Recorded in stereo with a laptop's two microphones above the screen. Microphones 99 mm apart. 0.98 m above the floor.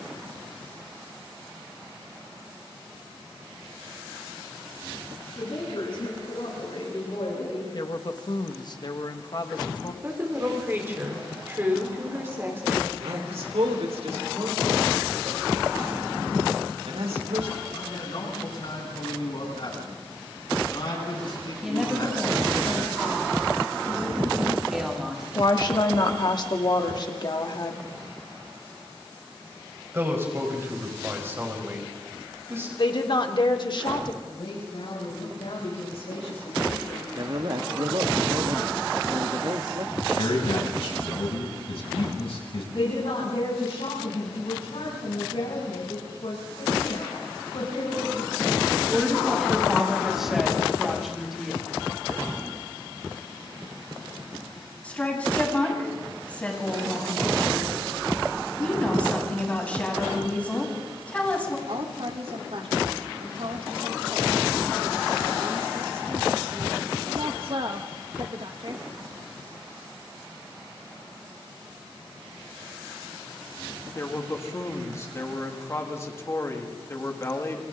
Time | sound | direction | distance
5.4 | a woman speaking | 55° left (ahead or behind) | 9 m
7.7 | a man speaking | 45° left (ahead or behind) | 1.4 m
10.0 | a woman speaking | 20° right (ahead or behind) | 3 m
13.0 | a man speaking | 80° right | 4 m
17.7 | a man speaking | 60° left (ahead or behind) | 9 m
21.6 | a woman speaking | 5° right (ahead or behind) | 8 m
25.4 | a woman speaking | 45° left (ahead or behind) | 2.5 m
29.9 | a man speaking | 25° right (ahead or behind) | 4.5 m
32.8 | a woman speaking | 50° left (ahead or behind) | 2.5 m
34.2 | a woman speaking | 85° left | 7 m
37.1 | a man speaking | 45° right (ahead or behind) | 1.2 m
40.0 | a man speaking | 75° left (ahead or behind) | 6.5 m
42.7 | a woman speaking | 80° left | 7 m
48.9 | a woman speaking | 5° right (ahead or behind) | 6.5 m
54.8 | a woman speaking | 15° left (ahead or behind) | 7.5 m
61.7 | a woman speaking | 70° right (ahead or behind) | 3.5 m
67.2 | a woman speaking | 50° right (ahead or behind) | 1.3 m
74.0 | a man speaking | 30° left (ahead or behind) | 2 m